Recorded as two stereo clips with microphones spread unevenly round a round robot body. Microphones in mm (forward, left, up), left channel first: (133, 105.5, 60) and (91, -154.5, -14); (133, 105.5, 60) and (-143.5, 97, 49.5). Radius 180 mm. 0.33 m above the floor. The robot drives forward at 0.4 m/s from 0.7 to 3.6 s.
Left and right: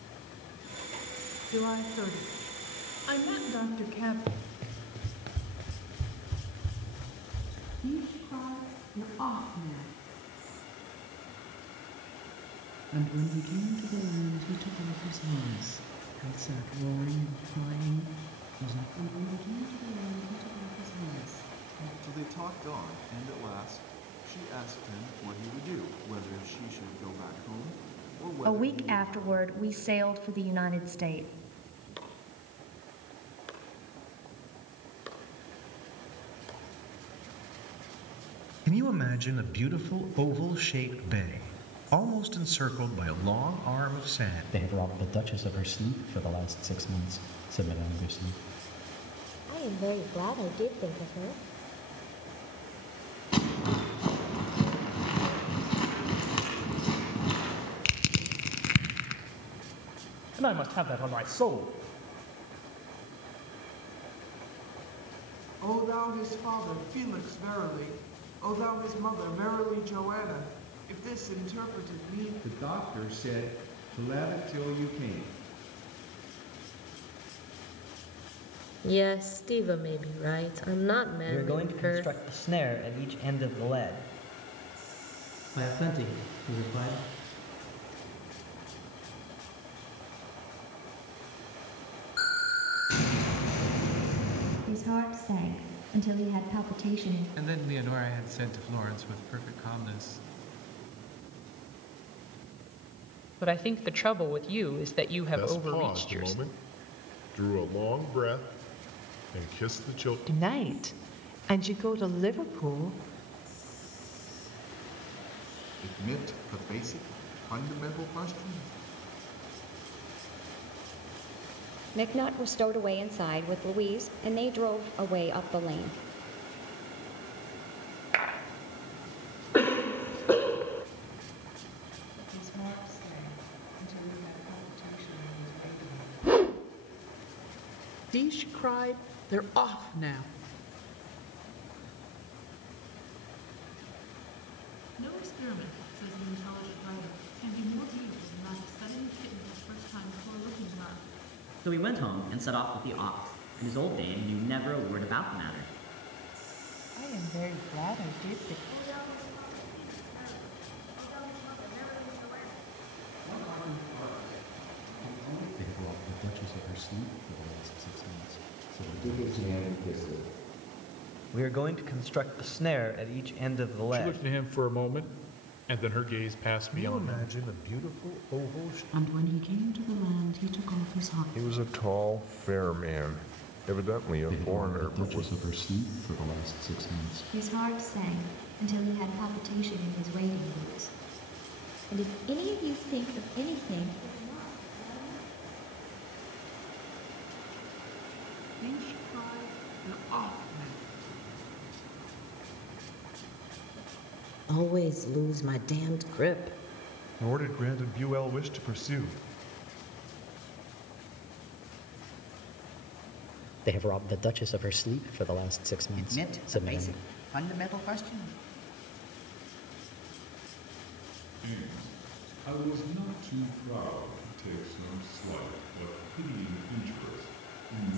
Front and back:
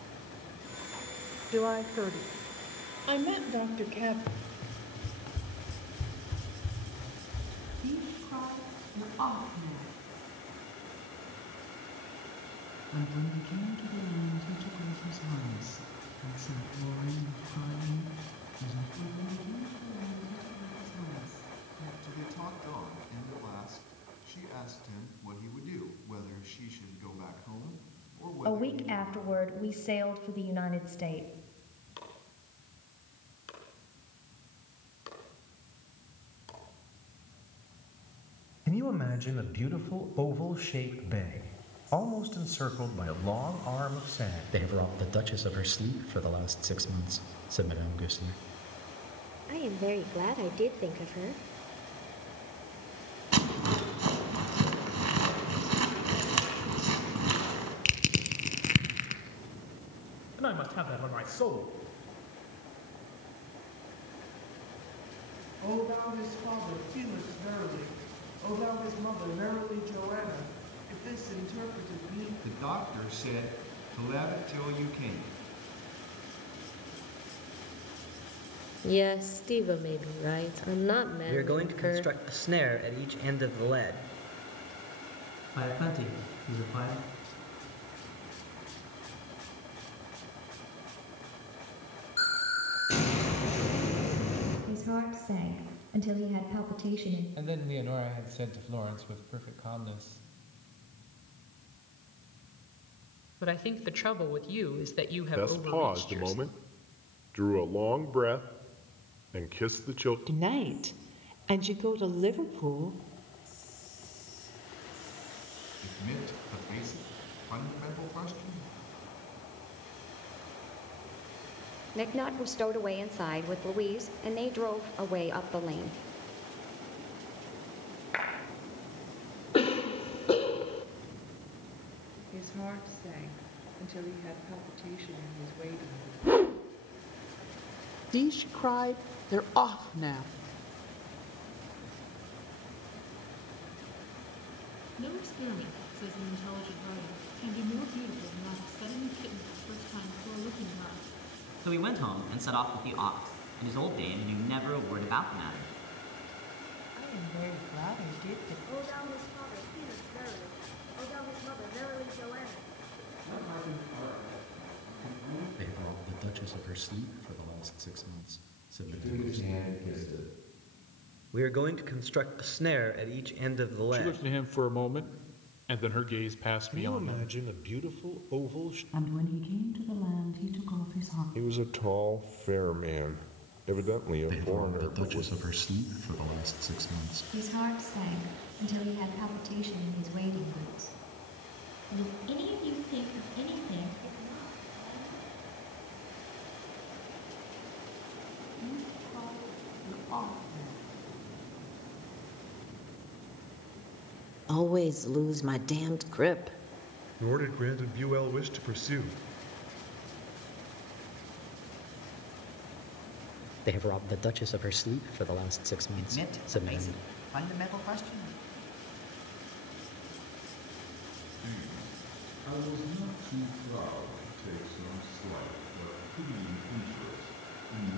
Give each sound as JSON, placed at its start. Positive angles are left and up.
{"t": 1.5, "sound": "a woman speaking", "azimuth_deg": 100, "distance_m": 2.0}
{"t": 4.3, "sound": "running footsteps", "azimuth_deg": -30, "distance_m": 1.7}
{"t": 7.8, "sound": "a woman speaking", "azimuth_deg": 165, "distance_m": 3.0}
{"t": 12.9, "sound": "a woman speaking", "azimuth_deg": -45, "distance_m": 4.5}
{"t": 19.0, "sound": "a woman speaking", "azimuth_deg": -40, "distance_m": 4.0}
{"t": 22.0, "sound": "a man speaking", "azimuth_deg": -25, "distance_m": 4.0}
{"t": 28.4, "sound": "a woman speaking", "azimuth_deg": -60, "distance_m": 1.9}
{"t": 32.0, "sound": "chopping", "azimuth_deg": -10, "distance_m": 6.0}
{"t": 38.7, "sound": "a man speaking", "azimuth_deg": -80, "distance_m": 1.8}
{"t": 44.5, "sound": "a man speaking", "azimuth_deg": 155, "distance_m": 2.0}
{"t": 49.5, "sound": "a woman speaking", "azimuth_deg": 170, "distance_m": 1.1}
{"t": 53.3, "sound": "a rattle", "azimuth_deg": 160, "distance_m": 3.5}
{"t": 57.9, "sound": "crushing", "azimuth_deg": 65, "distance_m": 2.0}
{"t": 60.4, "sound": "a man speaking", "azimuth_deg": -40, "distance_m": 1.7}
{"t": 65.6, "sound": "a woman speaking", "azimuth_deg": -120, "distance_m": 3.5}
{"t": 72.4, "sound": "a man speaking", "azimuth_deg": -155, "distance_m": 3.5}
{"t": 78.8, "sound": "a woman speaking", "azimuth_deg": 40, "distance_m": 1.5}
{"t": 81.3, "sound": "a man speaking", "azimuth_deg": 160, "distance_m": 1.7}
{"t": 85.5, "sound": "a man speaking", "azimuth_deg": 25, "distance_m": 4.5}
{"t": 92.2, "sound": "an explosion", "azimuth_deg": 65, "distance_m": 8.5}
{"t": 94.7, "sound": "a woman speaking", "azimuth_deg": -130, "distance_m": 1.7}
{"t": 97.4, "sound": "a man speaking", "azimuth_deg": -110, "distance_m": 1.6}
{"t": 103.4, "sound": "a woman speaking", "azimuth_deg": -20, "distance_m": 1.4}
{"t": 105.3, "sound": "a man speaking", "azimuth_deg": 105, "distance_m": 1.1}
{"t": 110.3, "sound": "a woman speaking", "azimuth_deg": -155, "distance_m": 1.1}
{"t": 115.8, "sound": "a man speaking", "azimuth_deg": 0, "distance_m": 3.5}
{"t": 122.0, "sound": "a woman speaking", "azimuth_deg": -90, "distance_m": 1.1}
{"t": 128.1, "sound": "a clap", "azimuth_deg": -85, "distance_m": 6.0}
{"t": 129.5, "sound": "a cough", "azimuth_deg": -30, "distance_m": 1.0}
{"t": 132.3, "sound": "a woman speaking", "azimuth_deg": 95, "distance_m": 6.5}
{"t": 136.2, "sound": "a whoosh", "azimuth_deg": -110, "distance_m": 0.8}
{"t": 138.1, "sound": "a woman speaking", "azimuth_deg": 65, "distance_m": 1.1}
{"t": 145.0, "sound": "a woman speaking", "azimuth_deg": 70, "distance_m": 5.0}
{"t": 151.7, "sound": "a man speaking", "azimuth_deg": -155, "distance_m": 3.5}
{"t": 157.0, "sound": "a woman speaking", "azimuth_deg": 15, "distance_m": 2.0}
{"t": 158.7, "sound": "a woman speaking", "azimuth_deg": 80, "distance_m": 5.0}
{"t": 163.2, "sound": "a man speaking", "azimuth_deg": -130, "distance_m": 7.5}
{"t": 165.6, "sound": "a man speaking", "azimuth_deg": 145, "distance_m": 3.0}
{"t": 168.9, "sound": "a man speaking", "azimuth_deg": 5, "distance_m": 9.0}
{"t": 171.3, "sound": "a man speaking", "azimuth_deg": -175, "distance_m": 1.3}
{"t": 173.9, "sound": "a man speaking", "azimuth_deg": 25, "distance_m": 1.2}
{"t": 176.7, "sound": "a man speaking", "azimuth_deg": 180, "distance_m": 1.4}
{"t": 178.9, "sound": "a woman speaking", "azimuth_deg": -80, "distance_m": 2.5}
{"t": 181.3, "sound": "a man speaking", "azimuth_deg": -150, "distance_m": 0.9}
{"t": 184.3, "sound": "a man speaking", "azimuth_deg": 160, "distance_m": 2.5}
{"t": 187.3, "sound": "a woman speaking", "azimuth_deg": -135, "distance_m": 3.5}
{"t": 191.9, "sound": "a woman speaking", "azimuth_deg": 0, "distance_m": 5.0}
{"t": 194.0, "sound": "a woman speaking", "azimuth_deg": 170, "distance_m": 7.5}
{"t": 198.6, "sound": "a woman speaking", "azimuth_deg": -80, "distance_m": 3.5}
{"t": 204.5, "sound": "a woman speaking", "azimuth_deg": 100, "distance_m": 1.1}
{"t": 207.2, "sound": "a man speaking", "azimuth_deg": -175, "distance_m": 1.4}
{"t": 213.7, "sound": "a man speaking", "azimuth_deg": 15, "distance_m": 1.0}
{"t": 216.0, "sound": "a man speaking", "azimuth_deg": 20, "distance_m": 2.5}
{"t": 221.4, "sound": "a man speaking", "azimuth_deg": -125, "distance_m": 6.0}